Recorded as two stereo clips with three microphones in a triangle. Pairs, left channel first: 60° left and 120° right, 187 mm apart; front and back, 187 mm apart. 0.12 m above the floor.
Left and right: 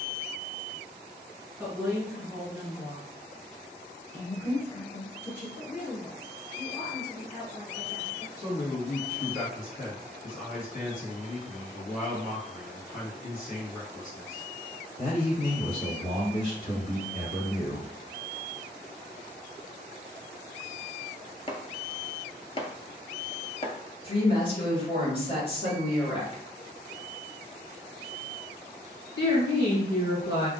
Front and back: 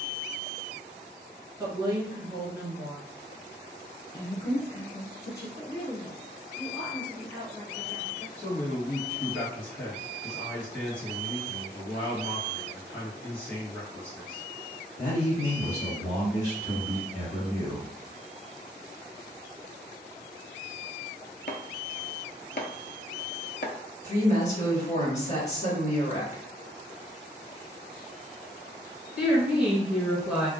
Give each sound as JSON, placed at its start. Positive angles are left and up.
{"t": 1.6, "sound": "a woman speaking", "azimuth_deg": -175, "distance_m": 1.3}
{"t": 4.1, "sound": "a woman speaking", "azimuth_deg": 5, "distance_m": 1.2}
{"t": 5.6, "sound": "a woman speaking", "azimuth_deg": 80, "distance_m": 2.0}
{"t": 8.4, "sound": "a man speaking", "azimuth_deg": 80, "distance_m": 1.8}
{"t": 15.0, "sound": "a man speaking", "azimuth_deg": 70, "distance_m": 1.9}
{"t": 21.5, "sound": "chopping", "azimuth_deg": 0, "distance_m": 0.5}
{"t": 24.0, "sound": "a woman speaking", "azimuth_deg": 20, "distance_m": 1.9}
{"t": 29.2, "sound": "a woman speaking", "azimuth_deg": -120, "distance_m": 1.4}